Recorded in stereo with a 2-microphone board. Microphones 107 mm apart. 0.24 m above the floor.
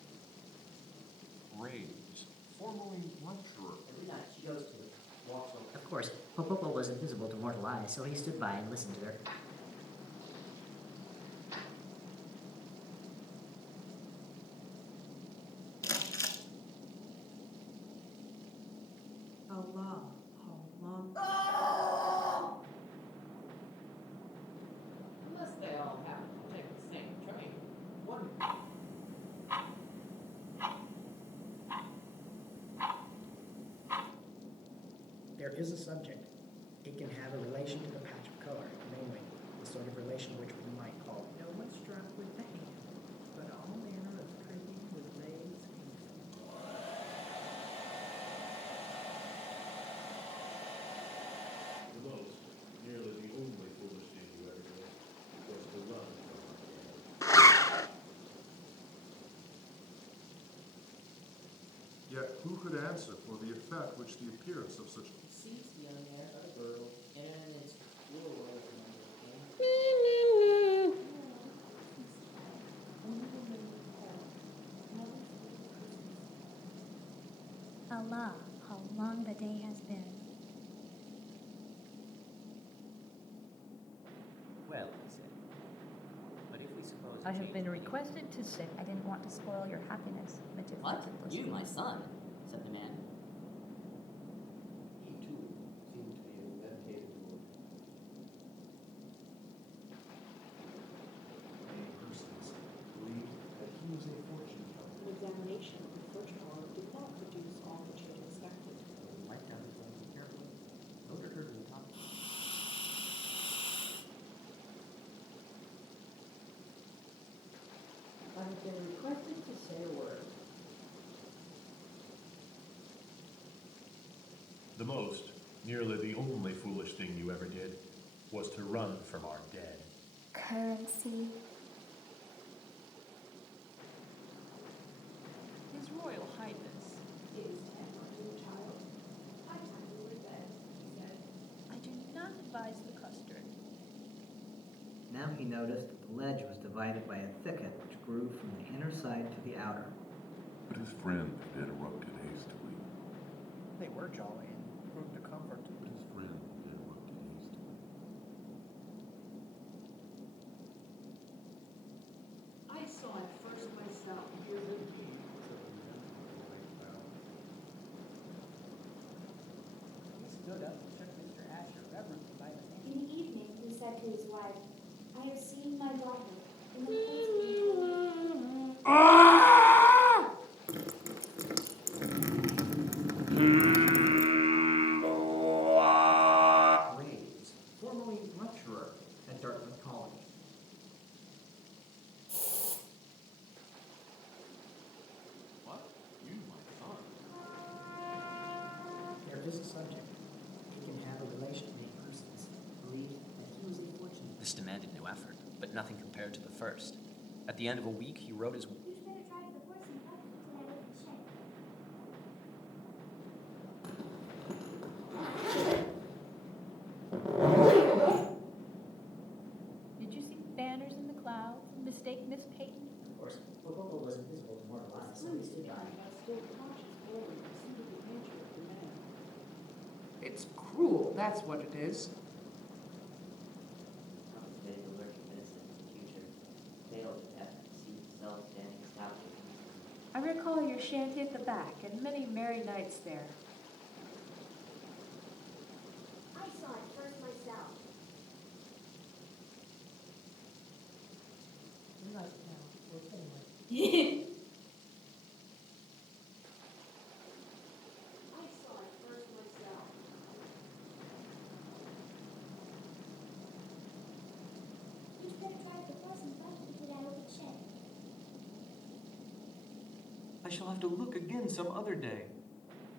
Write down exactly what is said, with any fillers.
Raise, formerly lecturer. Every night she goes to it, walks over. Of course, Popopo was invisible to mortal eyes, so he stood by and listened to her. Allah, Allah. Oh! Unless they all happen to take the same train. One. There is a subject. It can have a relation to the patch of color, namely, the sort of relation which we might call no one struck with the hand, but all manner of privy with legs and the most, nearly the only foolish thing you ever did was to run from my dad. Yet who could answer for the effect which the appearance of such seats the young air of a girl, and its flew away from under the king. Allah, how long the day has been. Well, he said, but if we suppose I have been requested to say I didn't want to spoil your happiness, but if what? You, my son, said the man. He too seemed to be in meditative mood. Many persons believed that he was a fortune teller. An examination of the first hour did not produce all that she had expected. He wiped down his lens carefully, noted her to the top. I have been requested to say a word. The most, nearly the only foolish thing you ever did, was to run from our dead. Currency. His Royal Highness. Is that my dear child? I time you were dead, he said. I do not advise the custard. Now he noticed that the ledge was divided by a thicket which grew from the inner side to the outer. But his friend had interrupted hastily. They were jolly and proved a comfort. But his friend had interrupted hastily. I saw it first myself. Here's a key. He stood up and shook Mister Asher reverently by the hand. In the evening, he said to his wife, I have seen my daughter in the place ah! Rays, formerly lecturer at Dartmouth College. What? You, my son? There is a subject. It can have a relation to many persons. Believed that he was a fortune. This demanded no effort, but nothing compared to the first. At the end of a week, he wrote his... You'd better drive the horse and buggy till I get the check. Did you see banners in the clouds and mistake Miss Peyton? Of course, Popopo was invisible to mortal eyes, so he stood by. Still conscious forward, see the nature of the man. It's cruel, that's what it is. I recall your shanty at the back and many merry nights there. I saw it first myself. Good night now. We'll say it. I saw it first myself. You'd better drive the horse and buggy until I open check. I shall have to look again some other day.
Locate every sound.
1.5 s a man speaking: 10° right (ahead or behind), 1.0 m; by 3.8 s 45° left (ahead or behind), 1.9 m
3.9 s a man speaking: 50° left (ahead or behind), 8 m
5.7 s a man speaking: 10° right (ahead or behind), 2 m
9.2 s keys jangling: 30° right (ahead or behind), 5.5 m
15.8 s crumpling: 30° left (ahead or behind), 1.5 m
19.5 s a woman speaking: 10° right (ahead or behind), 3 m
21.1 s a scream: 35° left (ahead or behind), 4 m
25.2 s a woman speaking: 75° left (ahead or behind), 5.5 m
28.4 s ticking: 20° right (ahead or behind), 1.3 m
35.4 s a man speaking: 5° right (ahead or behind), 3 m
41.3 s a woman speaking: 20° right (ahead or behind), 3.5 m
46.3 s a hair dryer: 80° left, 5 m
51.9 s a man speaking: 15° right (ahead or behind), 5 m
57.2 s a zipper: 30° left (ahead or behind), 0.6 m
62.1 s a man speaking: 10° left (ahead or behind), 2.5 m
65.2 s a man speaking: 55° left (ahead or behind), 5 m
69.6 s singing: 80° left, 0.6 m
71.0 s a woman speaking: 25° right (ahead or behind), 6.5 m
77.9 s a woman speaking: 10° left (ahead or behind), 0.9 m
84.7 s a man speaking: 30° right (ahead or behind), 1.4 m
87.2 s a man speaking: 10° left (ahead or behind), 0.9 m
88.8 s a woman speaking: 25° left (ahead or behind), 1.0 m
90.8 s a man speaking: 55° left (ahead or behind), 2.0 m
95.0 s a man speaking: 15° left (ahead or behind), 6.5 m
101.7 s a man speaking: 10° left (ahead or behind), 8.5 m
105.0 s a woman speaking: 75° left (ahead or behind), 5 m
109.0 s a man speaking: 45° left (ahead or behind), 2 m
111.9 s a hiss: 60° left (ahead or behind), 0.8 m
118.3 s a man speaking: 65° left (ahead or behind), 9 m
124.8 s a man speaking: 20° left (ahead or behind), 1.2 m
130.3 s a woman speaking: 30° right (ahead or behind), 1.2 m
135.7 s a woman speaking: 5° right (ahead or behind), 1.2 m
137.3 s a woman speaking: 60° left (ahead or behind), 7 m
141.7 s a woman speaking: 5° left (ahead or behind), 1.4 m
145.1 s a man speaking: 15° right (ahead or behind), 3 m
150.7 s a man speaking: 20° left (ahead or behind), 1.1 m
153.8 s a man speaking: 20° left (ahead or behind), 1.2 m
155.8 s a man speaking: 60° right (ahead or behind), 2.0 m
162.7 s a woman speaking: 65° left (ahead or behind), 3 m
164.3 s a man speaking: 40° left (ahead or behind), 3.5 m
170.2 s a man speaking: 25° left (ahead or behind), 1.3 m
172.8 s a woman speaking: 35° right (ahead or behind), 5.5 m
176.9 s singing: 50° left (ahead or behind), 1.7 m
178.8 s a scream: 20° left (ahead or behind), 1.8 m
180.7 s dripping: 30° right (ahead or behind), 0.9 m
183.3 s singing: 60° right (ahead or behind), 1.3 m
186.9 s a man speaking: 20° left (ahead or behind), 2.5 m
192.3 s a hiss: 70° left (ahead or behind), 4 m
195.6 s a man speaking: 15° right (ahead or behind), 1.6 m
197.3 s a trumpet: 15° left (ahead or behind), 6.5 m
199.2 s a man speaking: 55° left (ahead or behind), 2.5 m
201.7 s a man speaking: 35° right (ahead or behind), 2.5 m
204.4 s a man speaking: centre (ahead or behind), 1.0 m
208.8 s a woman speaking: 5° left (ahead or behind), 10 m
213.8 s a zipper: 5° right (ahead or behind), 3.5 m
220.0 s a woman speaking: 15° right (ahead or behind), 1.1 m
223.0 s a man speaking: 40° left (ahead or behind), 7 m
224.9 s a woman speaking: 75° left (ahead or behind), 4 m
230.2 s a woman speaking: 5° left (ahead or behind), 2 m
234.3 s a man speaking: 10° left (ahead or behind), 7 m
240.1 s a woman speaking: 10° right (ahead or behind), 1.3 m
246.3 s a woman speaking: 15° left (ahead or behind), 9.5 m
252.0 s a man speaking: 35° left (ahead or behind), 1.9 m
253.7 s a giggle: 70° left (ahead or behind), 3.5 m
258.3 s a woman speaking: 80° left, 7 m
265.2 s a woman speaking: 55° left (ahead or behind), 4.5 m
270.4 s a man speaking: 10° left (ahead or behind), 1.6 m